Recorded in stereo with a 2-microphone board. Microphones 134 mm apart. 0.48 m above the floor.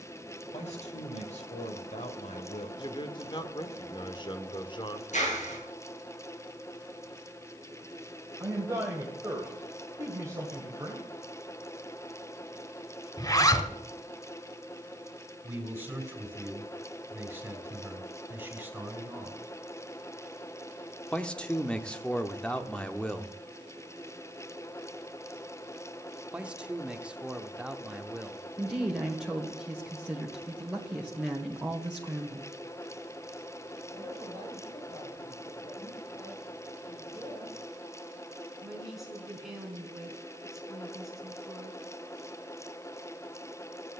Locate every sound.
0.5 s a man speaking: 55° left (ahead or behind), 3 m
2.8 s a man speaking: 35° left (ahead or behind), 1.2 m
5.1 s a clap: 65° left (ahead or behind), 8 m
8.4 s a man speaking: 20° right (ahead or behind), 2.5 m
13.2 s a zipper: 25° left (ahead or behind), 2 m
15.4 s a man speaking: 15° right (ahead or behind), 3 m
21.1 s a man speaking: 10° left (ahead or behind), 0.8 m
26.3 s a man speaking: 10° right (ahead or behind), 0.9 m
28.6 s a woman speaking: 5° right (ahead or behind), 1.5 m
33.9 s a man speaking: 30° left (ahead or behind), 7.5 m
38.6 s a woman speaking: centre (ahead or behind), 4.5 m